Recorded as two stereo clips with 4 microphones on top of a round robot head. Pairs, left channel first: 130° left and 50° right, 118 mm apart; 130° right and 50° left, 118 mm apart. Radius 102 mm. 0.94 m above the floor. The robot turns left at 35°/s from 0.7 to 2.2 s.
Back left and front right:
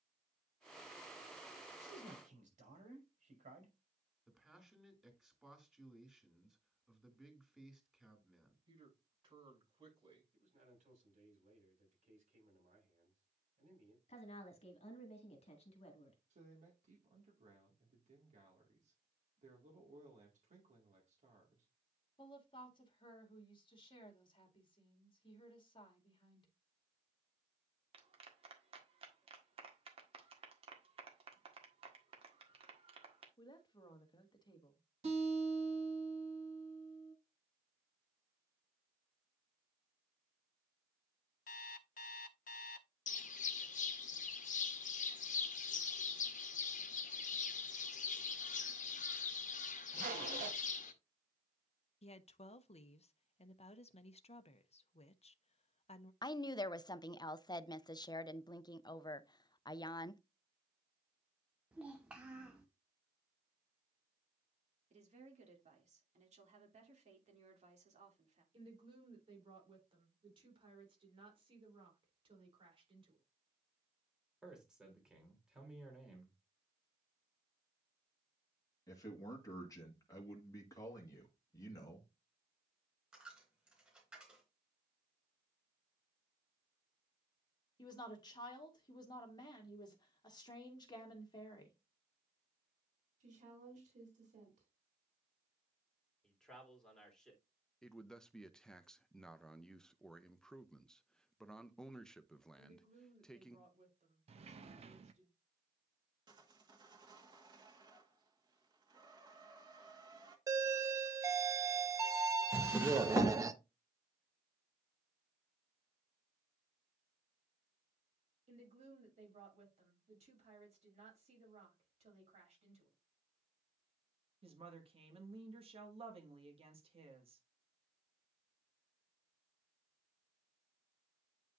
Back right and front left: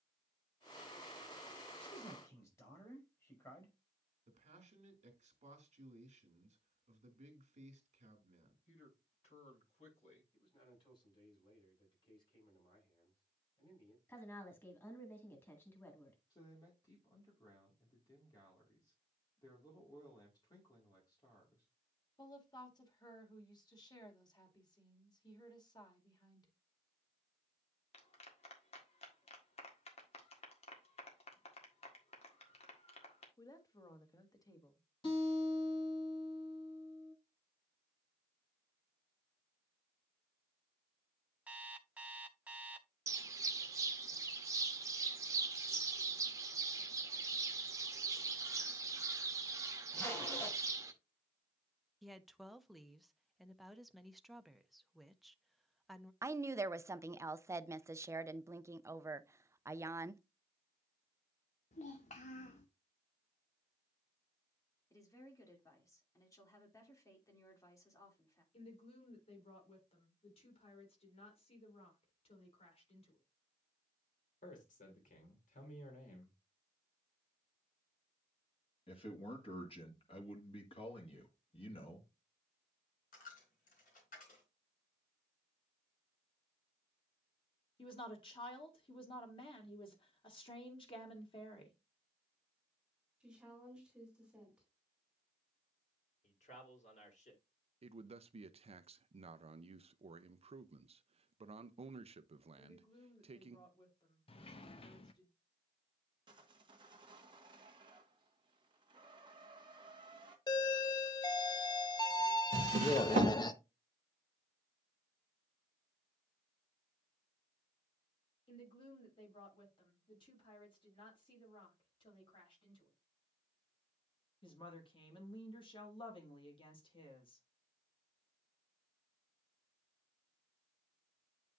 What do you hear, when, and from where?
1.8 s a man speaking: 50° right, 5 m; by 3.7 s 65° right, 5 m
4.3 s a man speaking: 35° left, 2.5 m
8.7 s a man speaking: 100° right, 7 m
10.3 s a man speaking: 75° right, 5.5 m
14.1 s a woman speaking: 160° left, 2 m
16.3 s a man speaking: 70° right, 2 m
22.2 s a woman speaking: 175° left, 2.5 m
27.9 s a clap: 95° right, 1.6 m
33.4 s a woman speaking: 175° left, 1.4 m
35.0 s a guitar: 80° right, 6 m
41.5 s an alarm clock: 130° left, 0.6 m
43.1 s a bird: 115° left, 0.9 m
49.9 s a zipper: 60° right, 2 m
52.0 s a woman speaking: 140° left, 0.7 m
56.2 s a woman speaking: 105° left, 0.6 m
61.7 s a child speaking: 130° right, 0.9 m
64.9 s a woman speaking: 65° right, 2.5 m
68.5 s a woman speaking: 95° right, 3.5 m
74.4 s a man speaking: 135° right, 3.5 m
78.9 s a man speaking: 170° right, 1.7 m
83.1 s a dropped coin: 135° right, 3.5 m
87.8 s a woman speaking: 175° right, 2.5 m
93.2 s a woman speaking: 30° right, 2.5 m
96.2 s a man speaking: 145° right, 3 m
97.8 s a man speaking: 45° left, 0.6 m
102.6 s a woman speaking: 75° right, 4.5 m
104.3 s a sliding door: 85° right, 0.7 m
106.3 s sawing: straight ahead, 1.5 m
110.5 s a doorbell: 100° right, 1.0 m
112.5 s a drawer: 25° left, 1.1 m
118.5 s a woman speaking: 80° right, 6.5 m
124.4 s a woman speaking: 85° right, 1.7 m